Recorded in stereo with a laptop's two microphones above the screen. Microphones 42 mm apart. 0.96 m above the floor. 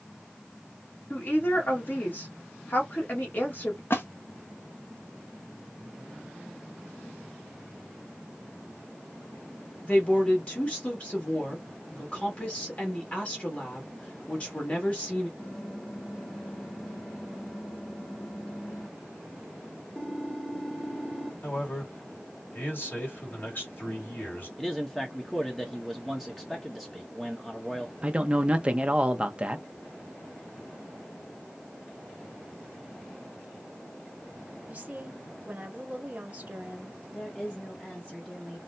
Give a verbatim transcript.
To either of these, how could any answer be? They boarded two sloops of war, the Compass and the Astrolabe, which were never seen. However, he is safe for the next three years. It is in fact recorded that he was once expected to speak when on a royal... I don't know nothing at all about that. You see, when I was a little youngster, there is no answer, dear me.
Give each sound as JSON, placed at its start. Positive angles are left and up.
{"t": 1.1, "sound": "a woman speaking", "side_deg": 45, "distance_m": 1.4}
{"t": 3.9, "sound": "a splash", "side_deg": 60, "distance_m": 0.8}
{"t": 9.8, "sound": "a woman speaking", "side_deg": 30, "distance_m": 1.7}
{"t": 15.4, "sound": "typing on a keyboard", "side_deg": 10, "distance_m": 0.8}
{"t": 21.4, "sound": "a man speaking", "side_deg": 50, "distance_m": 2.0}
{"t": 24.6, "sound": "a man speaking", "side_deg": 0, "distance_m": 0.9}
{"t": 28.0, "sound": "a man speaking", "side_deg": -25, "distance_m": 0.8}
{"t": 34.7, "sound": "a woman speaking", "side_deg": -35, "distance_m": 1.5}
{"t": 37.1, "sound": "a woman speaking", "side_deg": 25, "distance_m": 1.0}